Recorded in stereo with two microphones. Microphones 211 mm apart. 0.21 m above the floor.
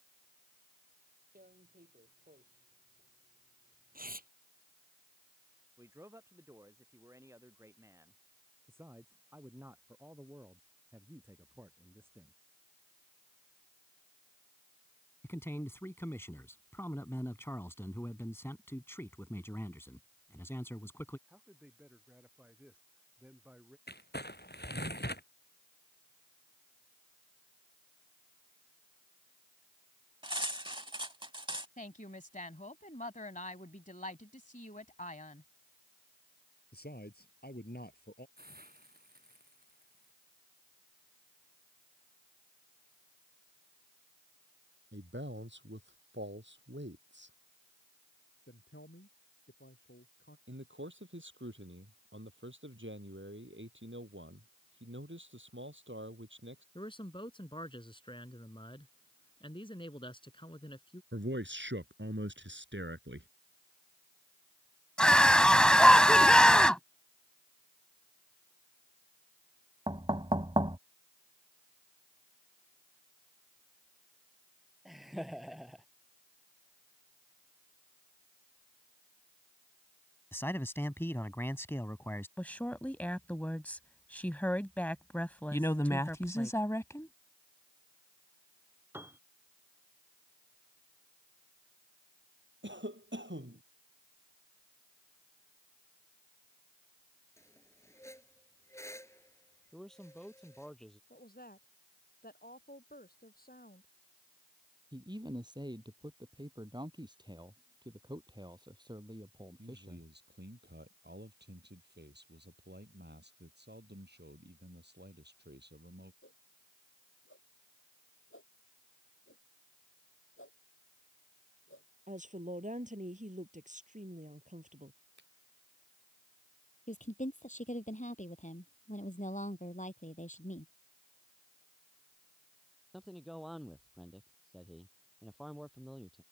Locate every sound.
1.4 s tearing paper: 45° right (ahead or behind)
5.8 s a man speaking: 15° right (ahead or behind)
8.7 s a man speaking: 10° right (ahead or behind)
15.2 s a man speaking: 10° left (ahead or behind)
21.3 s a man speaking: 5° right (ahead or behind)
23.9 s crumpling: 50° left (ahead or behind)
30.2 s cutlery clinking: 25° right (ahead or behind)
31.8 s a woman speaking: 40° left (ahead or behind)
36.7 s a man speaking: 50° left (ahead or behind)
38.4 s a hiss: 45° right (ahead or behind)
44.9 s a man speaking: 60° right (ahead or behind)
48.5 s a man speaking: 65° left (ahead or behind)
50.5 s a man speaking: 65° right (ahead or behind)
56.8 s a man speaking: 25° left (ahead or behind)
61.1 s a man speaking: 65° right (ahead or behind)
65.0 s a scream: 5° left (ahead or behind)
69.9 s knocking: 25° right (ahead or behind)
74.8 s laughter: centre (ahead or behind)
80.3 s a man speaking: 10° left (ahead or behind)
82.4 s a woman speaking: 5° left (ahead or behind)
85.5 s a woman speaking: 15° left (ahead or behind)
88.9 s a piano: 10° right (ahead or behind)
92.6 s a cough: 65° right (ahead or behind)
97.4 s a squeak: 15° left (ahead or behind)
99.7 s a man speaking: centre (ahead or behind)
101.1 s a woman speaking: 45° left (ahead or behind)
104.9 s a man speaking: 20° right (ahead or behind)
109.6 s a man speaking: 55° right (ahead or behind)
116.2 s a whoosh: 80° left
122.1 s a woman speaking: 35° right (ahead or behind)
125.2 s a finger snap: 55° right (ahead or behind)
126.9 s a woman speaking: 35° left (ahead or behind)
132.9 s a man speaking: centre (ahead or behind)